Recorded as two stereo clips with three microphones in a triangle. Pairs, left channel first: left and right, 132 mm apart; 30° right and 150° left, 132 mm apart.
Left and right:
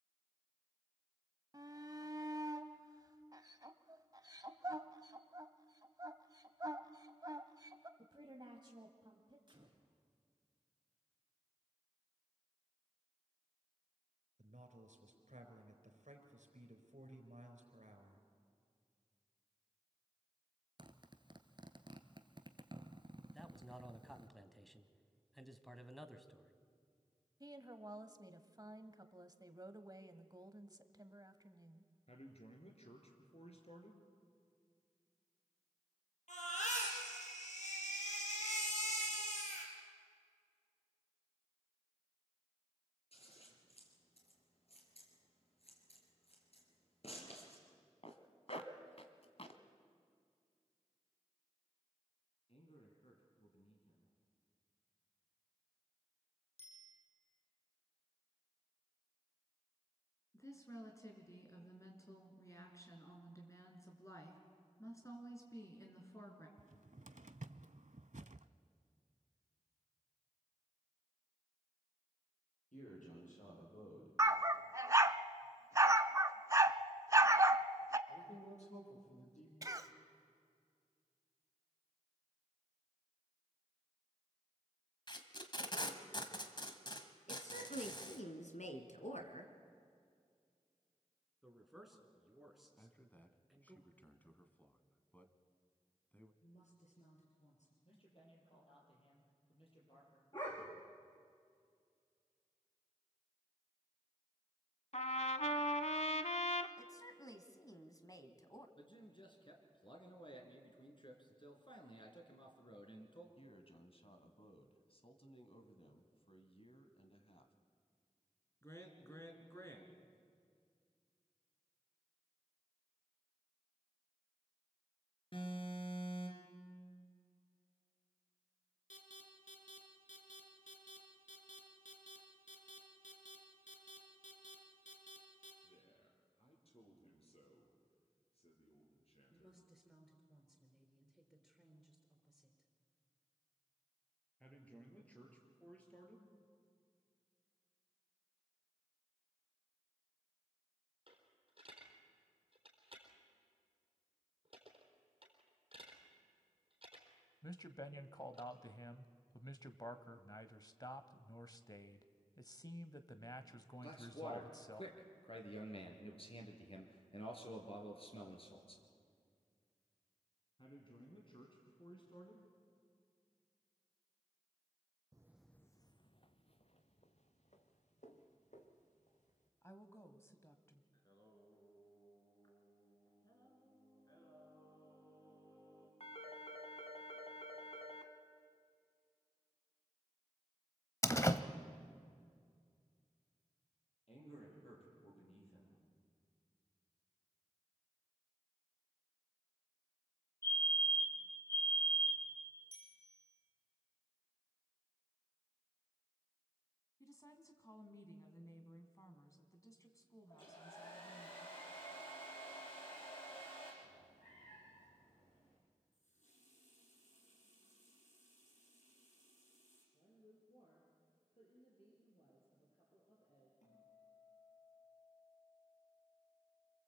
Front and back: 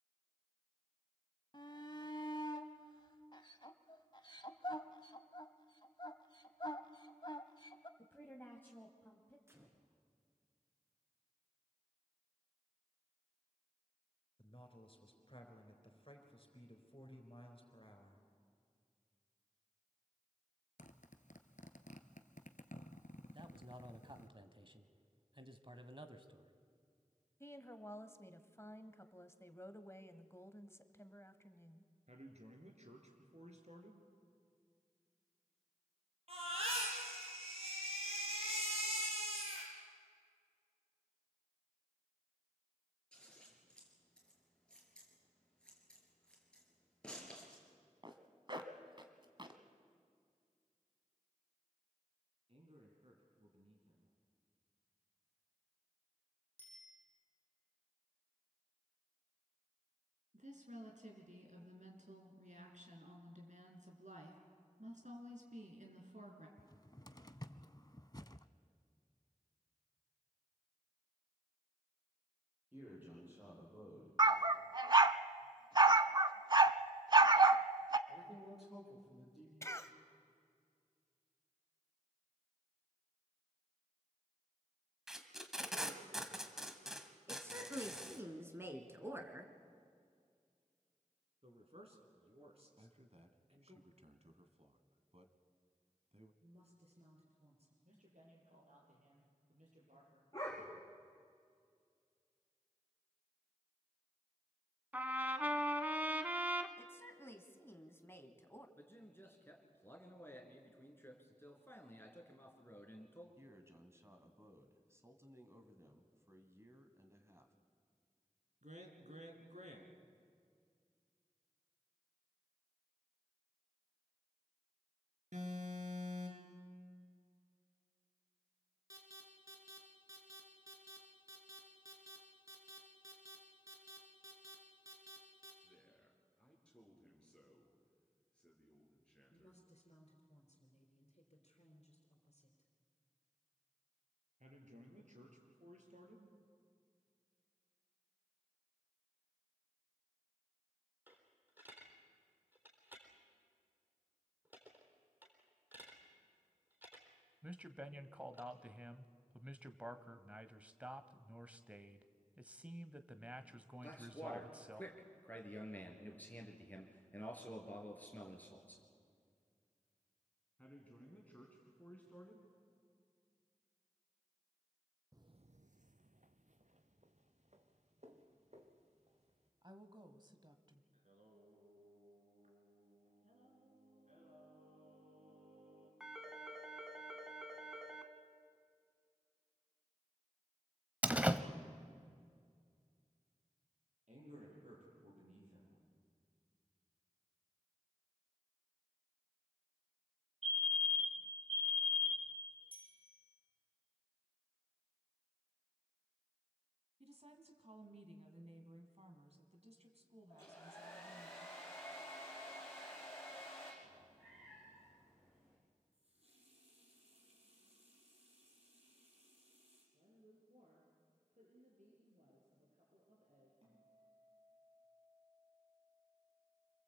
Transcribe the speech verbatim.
The preternatural pumpkin. The Nautilus was traveling at the frightful speed of forty miles per hour. That was not on a cotton plantation, and is part of another story. He and her Wallace made a fine couple as they rode away in the golden September afternoon. Had he joined the church before he started? Anger and hurt were beneath him. This relativity of the mental reaction on the demands of life must always be in the foreground. Here John Shaw abode. Everything looks hopeful from the deep. It certainly seems made to order. The reverse of yours. After that, and she returned to her flock, but they would... You must dismount at once. Mister Benyon called out to him, but Mister Barker... It certainly seems made to order. But Jim just kept plugging away at me between trips until finally I took him off the road and told... Here John Shaw abode, sultaning over them for a year and a half. Grant, grant, grant. Told him so, said the old enchanter. You must dismount at once, milady, and take the train just opposite. Had he joined the church before he started? Mister Benyon called out to him, but Mister Barker neither stopped nor stayed. It seemed that the match was going Glass to resolve water. itself. Quick, cried the young man, and it was handed to him, and also a bottle of smelling salts. Had he joined the church before he started? I will go, said Doctor. Hello. Anger and hurt were beneath him. He decided to call a meeting of the neighboring farmers at the district schoolhouse on Saturday night. One lukewarm, put in the beaten whites of a couple of eggs.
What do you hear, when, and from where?
1.5 s a shout: 50° right, 1.1 m
8.0 s a woman speaking: 95° right, 1.8 m
9.5 s a gunshot: 140° right, 3.5 m
14.4 s a man speaking: 75° right, 4 m
20.8 s a zipper: 35° right, 1.2 m
23.3 s a man speaking: straight behind, 1.4 m
27.4 s a woman speaking: 80° right, 1.2 m
32.1 s a man speaking: 125° left, 3.5 m
36.3 s a baby crying: 110° left, 5.5 m
43.1 s scissors: 50° left, 5 m
48.0 s a zipper: 110° left, 1.5 m
52.5 s a man speaking: 120° left, 2.5 m
56.6 s a bicycle bell: 50° left, 7.5 m
60.3 s a woman speaking: 155° left, 4 m
66.6 s a cupboard door: 90° right, 0.7 m
72.7 s a man speaking: 75° left, 9 m
74.2 s a dog barking: 155° right, 0.7 m
78.1 s a man speaking: 65° left, 7.5 m
79.6 s a cough: 70° right, 1.1 m
85.1 s tape being pulled: 65° left, 1.6 m
87.3 s a woman speaking: 80° left, 2.5 m
91.4 s a man speaking: straight behind, 3.5 m
92.8 s a man speaking: 165° left, 1.8 m
96.4 s a woman speaking: 115° left, 4 m
97.8 s a man speaking: 135° left, 8 m
100.3 s a dog barking: 35° left, 6 m
104.9 s a trumpet: 75° left, 1.0 m
106.8 s a woman speaking: 35° left, 1.7 m
108.8 s a man speaking: 40° left, 3.5 m
113.4 s a man speaking: 90° left, 1.9 m
118.6 s a man speaking: 155° left, 3.5 m
125.3 s an alarm: 135° left, 4 m
128.9 s an alarm: 85° left, 3.5 m
135.6 s a man speaking: 50° left, 5 m
139.3 s a woman speaking: 5° left, 4 m
144.4 s a man speaking: 170° left, 4.5 m
151.1 s a dropped coin: 135° right, 4 m
157.4 s a man speaking: 80° left, 1.0 m
163.8 s a man speaking: 45° left, 3.5 m
170.6 s a man speaking: 45° left, 3 m
175.1 s footsteps: 145° right, 0.5 m; by 179.5 s 115° left, 4.5 m
179.6 s a woman speaking: 140° left, 1.4 m
180.9 s singing: 145° left, 3.5 m
186.0 s a phone ringing: 65° left, 1.6 m
191.0 s a door slam: 90° left, 0.9 m
194.1 s a man speaking: 125° left, 9 m
200.4 s a fire alarm: 150° left, 2.5 m
202.7 s a bicycle bell: 75° left, 7.5 m
207.0 s a woman speaking: 145° left, 2 m
210.3 s a hair dryer: 40° left, 7.5 m
213.8 s a cat meowing: 65° left, 9.5 m
215.9 s a running tap: 110° left, 5.5 m
219.9 s a woman speaking: 130° left, 5.5 m
223.6 s a guitar: 110° left, 6 m